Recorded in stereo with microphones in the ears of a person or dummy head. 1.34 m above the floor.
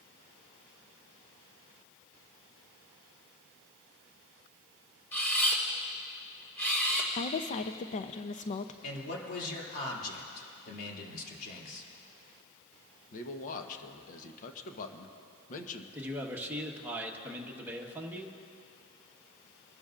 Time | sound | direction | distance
5.1 | a camera shutter | 10° left (ahead or behind) | 2 m
7.2 | a woman speaking | 35° left (ahead or behind) | 0.6 m
8.8 | a man speaking | 50° left (ahead or behind) | 2.5 m
13.1 | a man speaking | 45° left (ahead or behind) | 1.1 m
15.9 | a man speaking | 5° right (ahead or behind) | 1.4 m